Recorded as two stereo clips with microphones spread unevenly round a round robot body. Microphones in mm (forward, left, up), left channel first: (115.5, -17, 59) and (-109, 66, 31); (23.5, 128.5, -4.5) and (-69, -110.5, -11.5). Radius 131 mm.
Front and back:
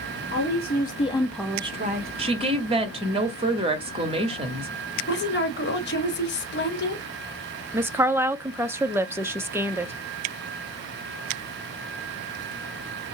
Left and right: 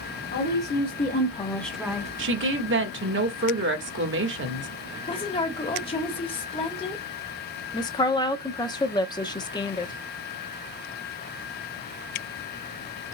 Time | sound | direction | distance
0.3 | a woman speaking | 20° left | 1.5 m
2.2 | a woman speaking | 145° right | 1.3 m
5.1 | a woman speaking | 5° left | 1.2 m
7.7 | a woman speaking | 120° left | 0.5 m